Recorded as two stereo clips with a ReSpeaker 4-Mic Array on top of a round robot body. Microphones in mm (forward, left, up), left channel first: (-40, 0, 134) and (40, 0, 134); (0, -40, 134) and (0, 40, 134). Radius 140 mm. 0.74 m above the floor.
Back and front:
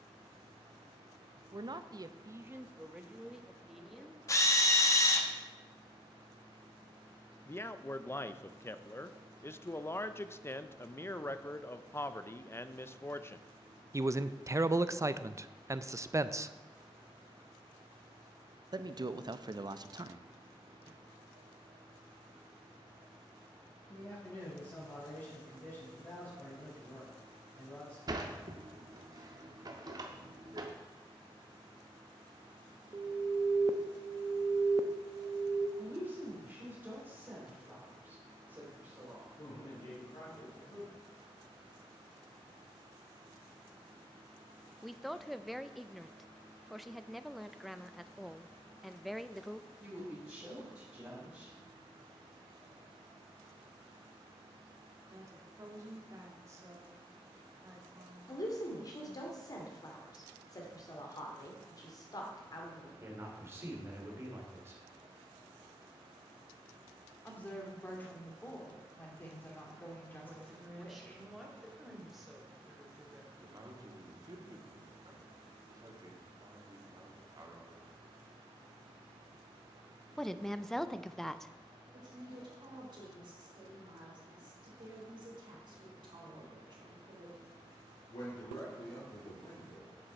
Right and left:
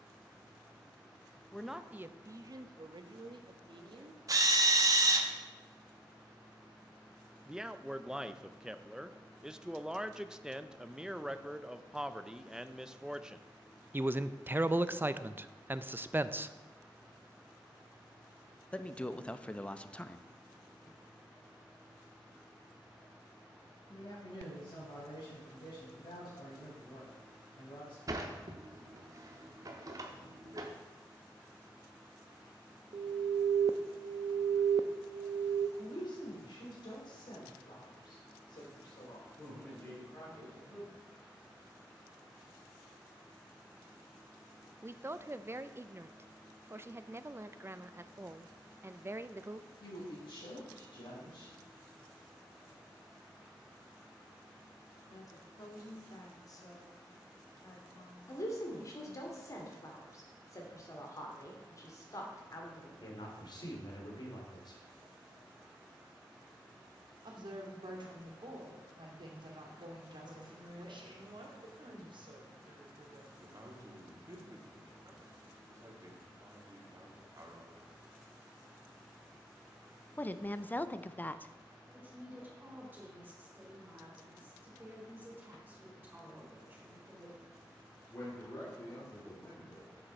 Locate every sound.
1.5 s a man speaking: 10° right, 0.6 m; by 4.2 s 90° left, 1.6 m
4.3 s a drill: 130° left, 1.3 m
7.5 s a man speaking: 165° left, 0.7 m
13.9 s a man speaking: 35° left, 0.6 m
18.7 s a man speaking: 15° right, 0.7 m
23.9 s a man speaking: 115° right, 4.5 m
28.1 s a sliding door: 40° left, 0.6 m
32.9 s an alarm: 55° left, 0.5 m
35.8 s a woman speaking: 65° right, 3.5 m
39.4 s a man speaking: 150° right, 5 m
44.8 s a woman speaking: 90° left, 0.5 m
49.8 s a woman speaking: 70° right, 5 m
55.1 s a woman speaking: 50° right, 2.5 m
58.3 s a woman speaking: 140° right, 2.5 m
63.0 s a man speaking: 60° right, 2.5 m
67.2 s a woman speaking: 110° left, 2.5 m
70.2 s a woman speaking: 90° left, 2.5 m
73.4 s a man speaking: 45° left, 2 m
80.2 s a woman speaking: 105° right, 0.6 m
81.9 s a woman speaking: 20° left, 4.5 m
88.1 s a man speaking: 150° right, 2.5 m